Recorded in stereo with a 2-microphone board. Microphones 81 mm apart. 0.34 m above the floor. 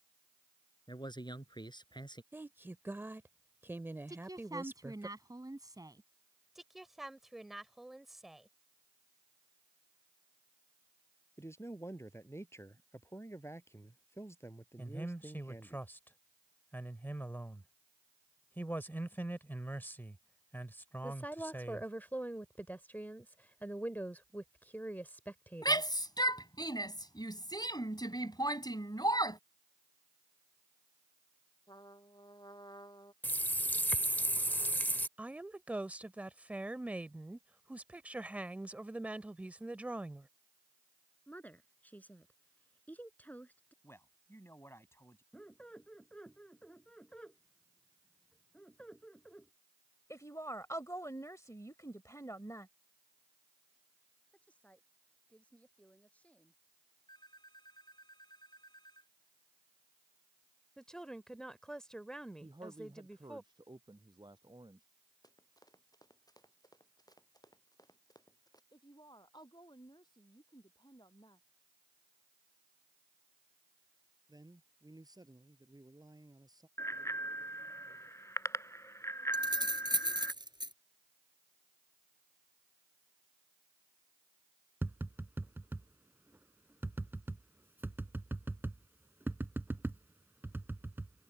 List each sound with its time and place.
0.9 s a man speaking: 70° left (ahead or behind)
2.3 s a woman speaking: 30° right (ahead or behind)
4.1 s a woman speaking: 50° right (ahead or behind)
6.5 s a woman speaking: 5° right (ahead or behind)
11.4 s a man speaking: 35° left (ahead or behind)
14.8 s a man speaking: 25° left (ahead or behind)
21.0 s a woman speaking: 25° left (ahead or behind)
25.6 s a shout: 60° left (ahead or behind)
31.7 s a trumpet: 65° left (ahead or behind)
33.2 s a running tap: 25° left (ahead or behind)
35.2 s a woman speaking: 20° right (ahead or behind)
41.3 s a woman speaking: 20° left (ahead or behind)
43.8 s a man speaking: 35° left (ahead or behind)
45.3 s a squeak: 15° left (ahead or behind)
50.1 s a woman speaking: 40° left (ahead or behind)
54.3 s a woman speaking: 15° left (ahead or behind)
57.1 s a phone ringing: 60° left (ahead or behind)
60.8 s a woman speaking: 10° left (ahead or behind)
62.4 s a man speaking: 70° right (ahead or behind)
65.2 s running footsteps: 55° left (ahead or behind)
68.7 s a woman speaking: 65° left (ahead or behind)
74.3 s a man speaking: 55° right (ahead or behind)
76.8 s a bicycle bell: 35° left (ahead or behind)
79.3 s keys jangling: 65° right (ahead or behind)
84.8 s tapping: 30° right (ahead or behind)